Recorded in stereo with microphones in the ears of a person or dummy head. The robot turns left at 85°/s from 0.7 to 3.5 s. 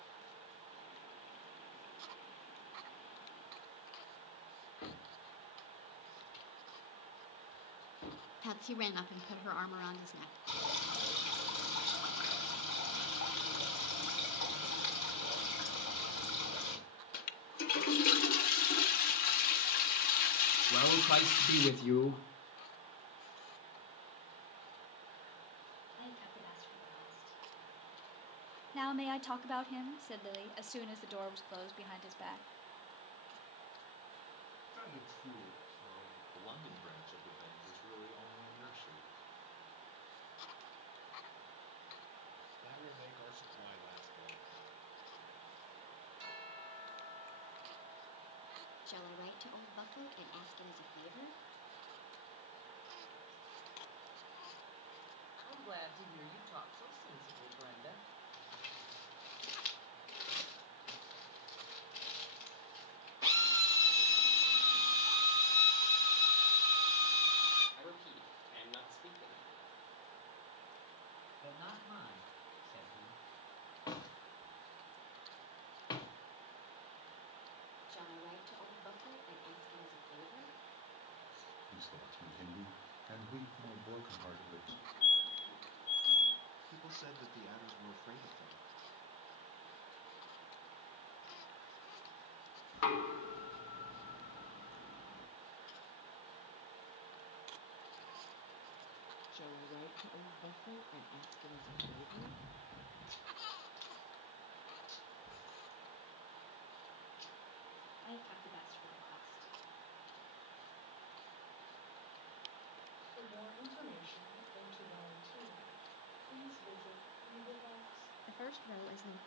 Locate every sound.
4.8 s a cupboard door: 40° left (ahead or behind), 1.1 m
8.4 s a woman speaking: 80° left, 0.7 m
10.5 s dripping: 75° left (ahead or behind), 3 m
17.1 s a toilet flushing: 40° left (ahead or behind), 0.7 m
20.7 s a man speaking: 60° left (ahead or behind), 1.1 m
26.0 s a woman speaking: 50° left (ahead or behind), 3 m
28.7 s a woman speaking: 5° left (ahead or behind), 0.5 m
34.7 s a man speaking: 5° right (ahead or behind), 3.5 m
36.3 s a man speaking: 10° left (ahead or behind), 1.5 m
42.6 s a man speaking: 50° right (ahead or behind), 0.7 m
44.3 s a finger snap: 80° left, 1.6 m
46.2 s a bell: 25° right (ahead or behind), 1.8 m
48.9 s a woman speaking: 60° left (ahead or behind), 0.8 m
55.5 s a woman speaking: 10° right (ahead or behind), 1.3 m
58.3 s crumpling: 40° left (ahead or behind), 0.8 m
63.2 s a drill: 10° right (ahead or behind), 4.5 m
67.8 s a man speaking: 15° left (ahead or behind), 4.5 m
71.4 s a man speaking: 10° right (ahead or behind), 4 m
73.9 s a door slam: 25° left (ahead or behind), 0.8 m
77.9 s a woman speaking: 5° left (ahead or behind), 1.9 m
81.7 s a man speaking: 10° right (ahead or behind), 1.3 m
84.7 s a fire alarm: 30° left (ahead or behind), 3.5 m
86.7 s a man speaking: 70° right (ahead or behind), 0.5 m
92.7 s knocking: 65° left (ahead or behind), 1.1 m
99.3 s a woman speaking: 45° left (ahead or behind), 0.5 m
101.5 s chewing: 20° left (ahead or behind), 1.0 m
108.0 s a woman speaking: 15° left (ahead or behind), 3 m
113.2 s a woman speaking: 10° left (ahead or behind), 5.5 m
118.3 s a woman speaking: 60° left (ahead or behind), 0.6 m